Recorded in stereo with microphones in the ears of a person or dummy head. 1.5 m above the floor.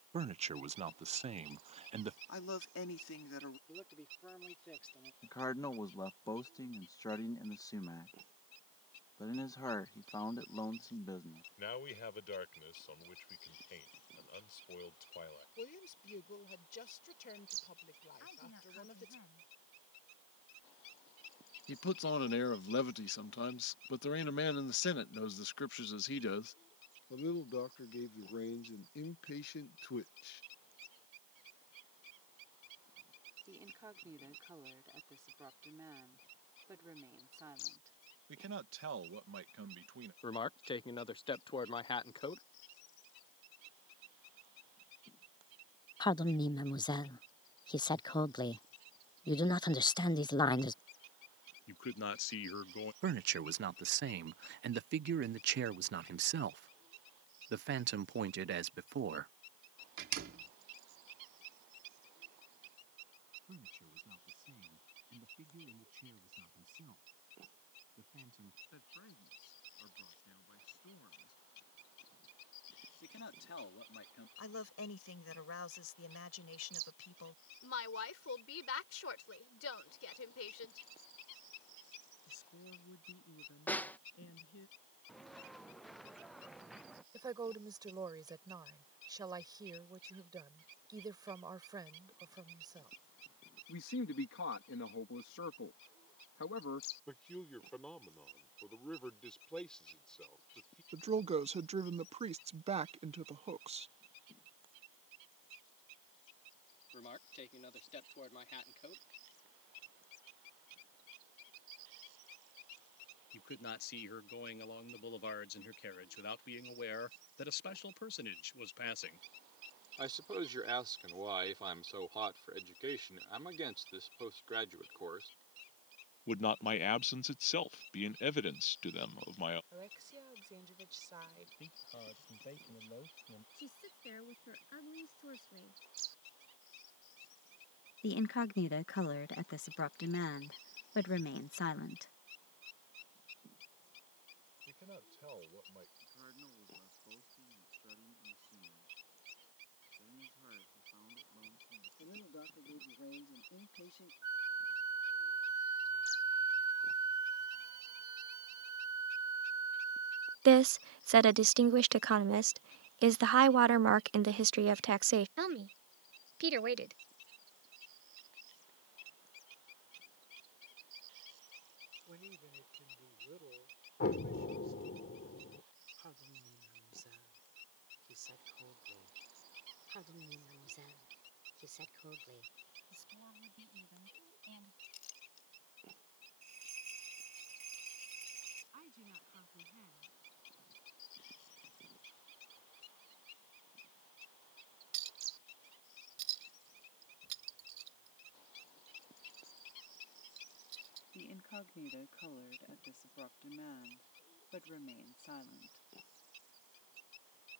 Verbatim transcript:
Furniture was not the same, and the... I love anything that are... look to be firmly fixed in it. The cardinal was left boasting and strutting in the sumac. But in his heart he found it lonesome business. Now we have a darkness on which we can paint, an unspoiled twilight. William's Bugle had just returned to public life after one of its... He puts on an air of levity sometimes, but there ain't a man in the Senate knows the scriptures as he does. The little doctor gave the reins an impatient twitch. The incognito colored at this abrupt demand, but remained silent. We cannot tell what might come between us. Remarked, taking another step toward my hat and coat. Pardon me, mademoiselle, he said coldly. You do not understand these lines. You could not see her going. Furniture was not the same, and the figure in the chair was not himself. The phantom pointed as before. Furniture was not the same, and the figure in the chair was not himself. The phantom that fragments are brought down by storms. You cannot tell what might come. I love anything that arouses the imagination of a people. My wife will be back shortly. Don't get impatient. The score would be even, and his... If I go to Mister Lorry's at nine, shall I hear what you have done, either from our friend or from yourself? We seem to be caught in a hopeless circle. However, peculiar phenomenon, for the river displaces itself. The Drogos had driven the priests back into the hooks. Remark, taking another step toward my hat and coat. You could not see her going along the boulevards in her carriage without being aware that a special personage was passing. I suppose you're asking why, if I'm so hot for education, I'm against this postgraduate course. Would not my absence itself be an evidence to them of my... Alexia Alexandrovich sighed. Beef cards and bacon and loaf. She sits there with her ugly sore sleeve. The incognito colored at this abrupt demand, but remained silent. You cannot tell what might... The cardinal was left boasting and strutting in the sumac. But in his heart he found it lonesome. The little doctor gave the reins an impatient... This, said a distinguished economist, is the high water mark in the history of taxation. Tell me. Peter waited. When even it can be little... Pardon me, mademoiselle, he said coldly. Pardon me, mademoiselle, he said coldly. The score would be even, and... I do not comprehend. The incognito colored at this abrupt demand, but remained silent.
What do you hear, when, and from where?
0.1 s a man speaking: 30° right (ahead or behind)
2.3 s a woman speaking: 80° left
3.7 s a man speaking: centre (ahead or behind)
5.2 s a man speaking: 20° left (ahead or behind)
11.6 s a man speaking: 50° left (ahead or behind)
15.6 s a woman speaking: 45° left (ahead or behind)
18.2 s a woman speaking: 80° left
21.7 s a man speaking: 65° left (ahead or behind)
27.1 s a man speaking: 60° left (ahead or behind)
33.5 s a woman speaking: 20° right (ahead or behind)
38.3 s a man speaking: 85° right
40.2 s a man speaking: 30° left (ahead or behind)
46.0 s a woman speaking: 25° left (ahead or behind)
51.7 s a man speaking: 65° left (ahead or behind)
53.0 s a man speaking: 55° right (ahead or behind)
60.0 s a door slam: 60° right (ahead or behind)
63.5 s a man speaking: 40° right (ahead or behind)
68.7 s a man speaking: 85° left
73.0 s a man speaking: 70° left (ahead or behind)
74.4 s a woman speaking: 85° left
77.6 s a woman speaking: 80° left
82.3 s a woman speaking: 80° left
83.7 s a snare drum: 15° left (ahead or behind)
85.1 s footsteps: 5° left (ahead or behind); by 87.0 s centre (ahead or behind)
87.1 s a woman speaking: 20° right (ahead or behind)
93.7 s a man speaking: 70° left (ahead or behind)
97.1 s a man speaking: centre (ahead or behind)
100.9 s a woman speaking: 30° right (ahead or behind)
106.9 s a man speaking: 35° left (ahead or behind)
113.3 s a man speaking: 55° left (ahead or behind)
120.0 s a man speaking: 30° right (ahead or behind)
126.3 s a man speaking: 40° left (ahead or behind)
129.7 s a woman speaking: 25° right (ahead or behind)
131.6 s a man speaking: 35° left (ahead or behind)
133.5 s a woman speaking: 50° left (ahead or behind)
138.0 s a woman speaking: 65° left (ahead or behind)
144.7 s a man speaking: 40° right (ahead or behind)
146.0 s a man speaking: 30° right (ahead or behind)
152.0 s a man speaking: 75° left (ahead or behind)
154.2 s a flute: 25° right (ahead or behind)
160.4 s a woman speaking: 85° right
165.4 s a woman speaking: 65° right (ahead or behind)
172.1 s a man speaking: 45° right (ahead or behind)
174.0 s an explosion: 45° left (ahead or behind)
176.0 s a woman speaking: 85° right
179.9 s a woman speaking: 55° right (ahead or behind)
182.9 s a woman speaking: 90° right
184.8 s a clink: 45° left (ahead or behind)
186.4 s a bell: 35° right (ahead or behind)
188.7 s a woman speaking: 40° right (ahead or behind)
194.9 s a clink: 75° right (ahead or behind)
201.1 s a woman speaking: 45° left (ahead or behind)